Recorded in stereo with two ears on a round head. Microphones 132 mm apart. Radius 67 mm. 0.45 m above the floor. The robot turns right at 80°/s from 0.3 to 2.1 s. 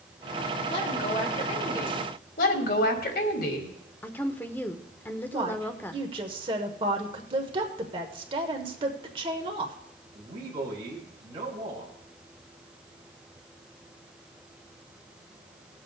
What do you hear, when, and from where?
0.7 s a woman speaking: 55° left, 1.9 m; by 2.0 s 165° left, 1.9 m
2.4 s a woman speaking: 65° left (ahead or behind), 2 m
4.0 s a woman speaking: 15° left (ahead or behind), 0.8 m
5.3 s a woman speaking: 35° right (ahead or behind), 1.2 m
10.2 s a man speaking: 35° right (ahead or behind), 3 m